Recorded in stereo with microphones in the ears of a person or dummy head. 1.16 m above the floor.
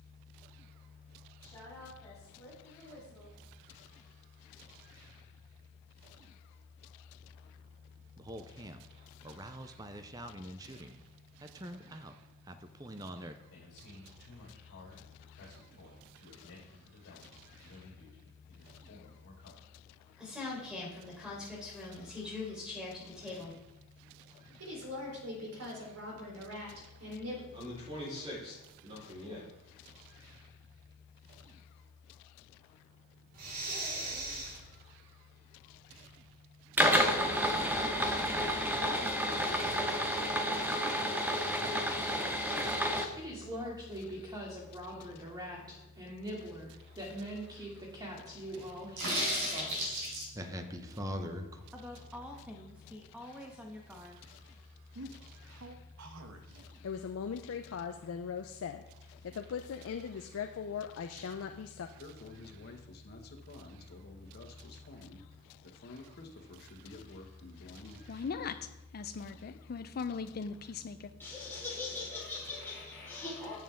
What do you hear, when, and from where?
1.4 s a woman speaking: 15° left (ahead or behind), 6.5 m
8.2 s a man speaking: 15° right (ahead or behind), 0.5 m
13.5 s a man speaking: 60° left (ahead or behind), 6 m
20.2 s a woman speaking: 5° right (ahead or behind), 4 m
24.6 s a woman speaking: 80° right, 4 m
27.5 s a man speaking: 30° right (ahead or behind), 4.5 m
33.3 s breathing: 55° right (ahead or behind), 3 m
36.8 s a drill: 10° right (ahead or behind), 0.9 m
43.2 s a woman speaking: 20° right (ahead or behind), 2.5 m
49.0 s a crack: 70° right (ahead or behind), 4 m
50.4 s a man speaking: 20° right (ahead or behind), 1.2 m
51.7 s a woman speaking: 10° right (ahead or behind), 1.2 m
55.0 s a man speaking: 80° right, 1.1 m
56.8 s a woman speaking: 65° left (ahead or behind), 0.5 m
62.0 s a man speaking: 55° left (ahead or behind), 1.6 m
68.1 s a woman speaking: 45° left (ahead or behind), 0.7 m
71.2 s laughter: 10° left (ahead or behind), 4.5 m